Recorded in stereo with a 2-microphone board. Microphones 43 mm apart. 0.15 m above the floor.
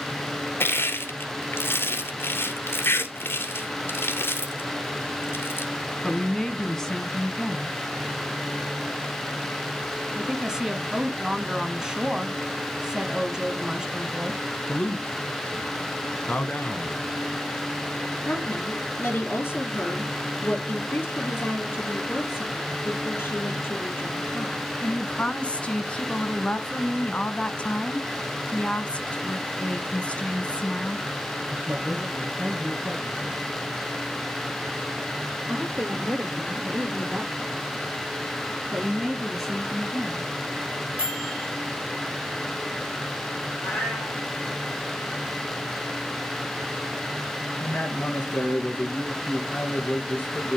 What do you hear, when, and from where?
0.6 s crushing: 65° left (ahead or behind), 1.6 m
6.0 s a woman speaking: 10° left (ahead or behind), 1.1 m
10.2 s a woman speaking: 15° right (ahead or behind), 1.1 m
14.7 s a man speaking: 40° left (ahead or behind), 1.4 m
18.2 s a woman speaking: 60° left (ahead or behind), 3.5 m
24.8 s a woman speaking: 30° left (ahead or behind), 1.3 m
31.5 s a man speaking: 25° right (ahead or behind), 6 m
35.5 s a woman speaking: 45° right (ahead or behind), 6.5 m
38.7 s a woman speaking: 15° right (ahead or behind), 3.5 m
41.0 s a microwave: 40° right (ahead or behind), 6.5 m
43.6 s a cat meowing: 65° left (ahead or behind), 3 m
47.6 s a man speaking: 40° left (ahead or behind), 2.0 m